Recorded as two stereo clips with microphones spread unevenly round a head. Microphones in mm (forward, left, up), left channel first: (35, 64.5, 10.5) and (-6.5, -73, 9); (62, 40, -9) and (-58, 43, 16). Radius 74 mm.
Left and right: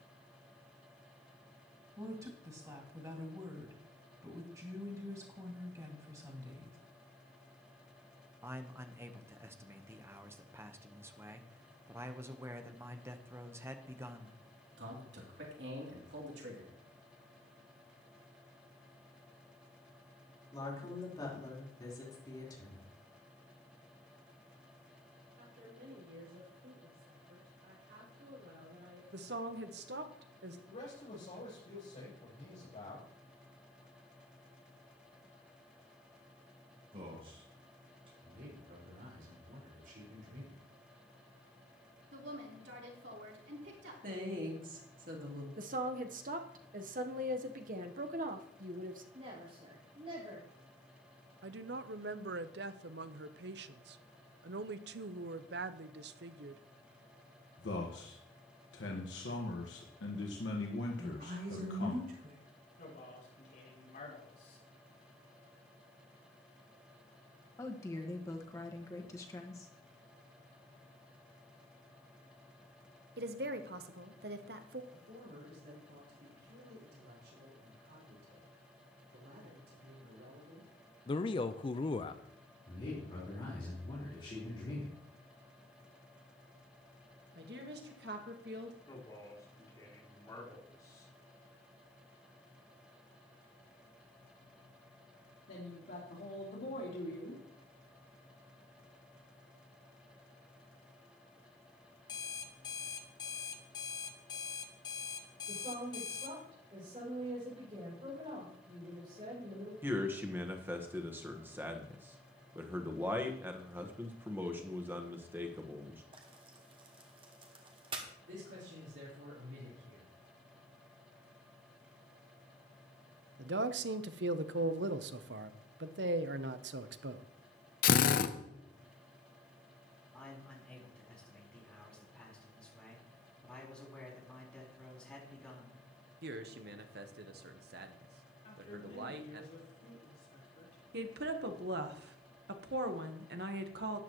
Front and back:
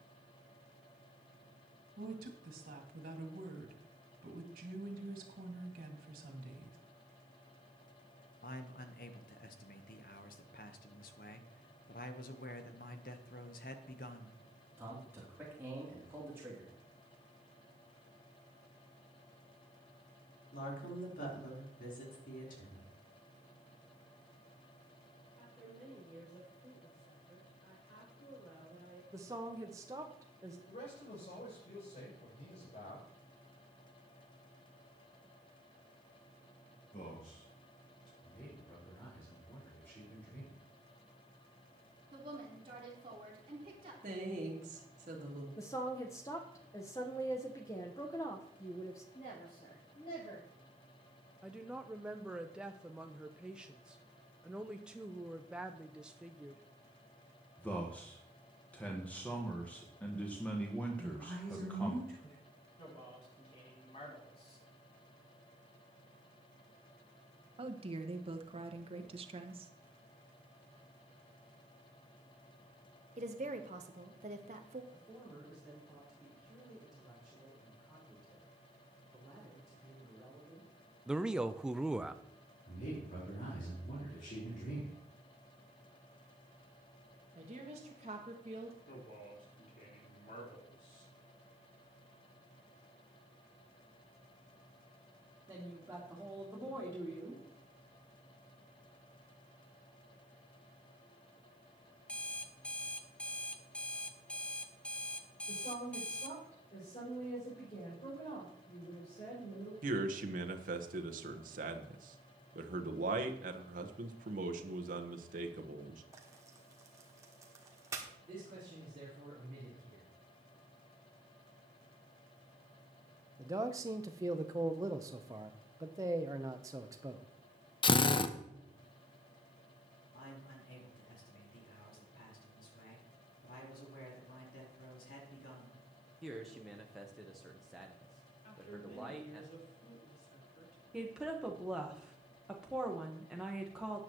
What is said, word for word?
Laura took the slap without a word, but withdrew into his corner again for some days. I'm unable to estimate the hours that passed in this way, but I was aware that my death throes had begun. Tom took quick aim and pulled the trigger. Larcom the butler visits the attorney. After many years of fruitless effort, I have to allow that I... The song had stopped as the rest of us always feel safe when he's about. Those to me rubbed her eyes and wondered if she'd been dreaming. The woman darted forward and picked up. Thanks, said the woman. The song had stopped as suddenly as it began, broken off. You would have... Never, sir. Never. I do not remember a death among her patients, and only two who were badly disfigured. Thus, ten summers and as many winters have come. No balls containing marbles. Oh dear, they both cried in great distress. It is very possible that if that fool... The former is then thought to be purely intellectual and cognitive, the latter to be irrelevant. The Rio Hurua. Maid rubbed her eyes and wondered if she'd been dreaming. My dear Mister Copperfield... No balls containing marbles. Then you've got the whole of the boy, do you? The song had stopped as suddenly as it began, broken off, you would have said in the middle. Here she manifested a certain sadness, but her delight at her husband's promotion was unmistakable. This question is therefore omitted here. The dogs seem to feel the cold little so far, but they are not so exposed. I am unable to estimate the hours that passed in this way, but I was aware that my death throes had begun. Here she manifested a certain sadness, but her delight had... He had put up a bluff, a poor one, and I had called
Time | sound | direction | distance
2.0 | a woman speaking | straight behind | 2 m
8.4 | a man speaking | 35° right | 1.0 m
14.8 | a man speaking | 105° right | 3 m
20.5 | a woman speaking | 10° left | 4 m
25.4 | a woman speaking | 85° right | 6 m
29.1 | a woman speaking | 120° right | 1.1 m
30.7 | a man speaking | 30° left | 7.5 m
36.9 | a man speaking | 55° right | 7.5 m
38.2 | a man speaking | 80° right | 5 m
42.1 | a woman speaking | 120° right | 3.5 m
44.0 | a woman speaking | 145° right | 2.5 m
45.6 | a woman speaking | 75° right | 1.1 m
49.1 | a woman speaking | 55° right | 8 m
51.4 | a woman speaking | 95° right | 0.6 m
57.6 | a man speaking | 80° left | 1.5 m
61.0 | a woman speaking | 75° right | 5.5 m
62.8 | a man speaking | 40° left | 6 m
67.6 | a woman speaking | 145° left | 1.4 m
73.2 | a woman speaking | 135° right | 0.9 m
74.9 | a man speaking | 90° right | 4.5 m
81.1 | a man speaking | 115° left | 0.6 m
82.7 | a man speaking | 15° left | 4.5 m
87.3 | a woman speaking | 130° right | 2.0 m
88.9 | a man speaking | 5° left | 4.5 m
95.5 | a woman speaking | 105° left | 2.5 m
102.1 | an alarm clock | 95° left | 0.9 m
105.5 | a woman speaking | 50° right | 6.5 m
109.8 | a man speaking | 175° left | 1.3 m
116.1 | frying | 145° right | 1.4 m
118.3 | a man speaking | 120° right | 4 m
123.4 | a man speaking | 110° right | 0.7 m
127.8 | a drill | 45° left | 0.6 m
130.1 | a man speaking | 10° right | 4 m
136.2 | a man speaking | 90° right | 0.8 m
138.4 | a woman speaking | 25° left | 4 m
140.9 | a woman speaking | 95° right | 1.2 m